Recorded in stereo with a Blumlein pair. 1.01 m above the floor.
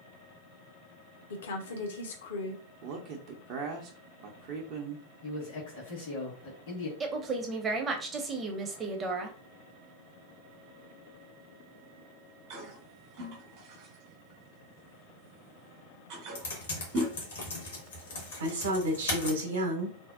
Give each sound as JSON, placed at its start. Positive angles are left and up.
{"t": 1.3, "sound": "a woman speaking", "azimuth_deg": 60, "distance_m": 0.7}
{"t": 2.8, "sound": "a man speaking", "azimuth_deg": -40, "distance_m": 0.5}
{"t": 5.2, "sound": "a man speaking", "azimuth_deg": 55, "distance_m": 1.0}
{"t": 7.0, "sound": "a woman speaking", "azimuth_deg": -20, "distance_m": 0.7}
{"t": 12.5, "sound": "a toilet flushing", "azimuth_deg": -45, "distance_m": 1.0}
{"t": 16.4, "sound": "typing on a keyboard", "azimuth_deg": 65, "distance_m": 1.0}
{"t": 18.4, "sound": "a woman speaking", "azimuth_deg": -65, "distance_m": 0.8}